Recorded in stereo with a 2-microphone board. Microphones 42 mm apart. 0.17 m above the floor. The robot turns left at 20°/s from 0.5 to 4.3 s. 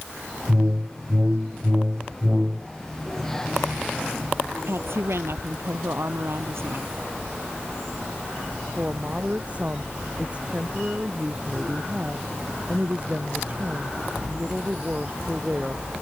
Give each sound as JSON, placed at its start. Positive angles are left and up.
{"t": 0.5, "sound": "a whoosh", "azimuth_deg": -120}
{"t": 4.7, "sound": "a woman speaking", "side_deg": -75}
{"t": 8.8, "sound": "a woman speaking", "side_deg": -30}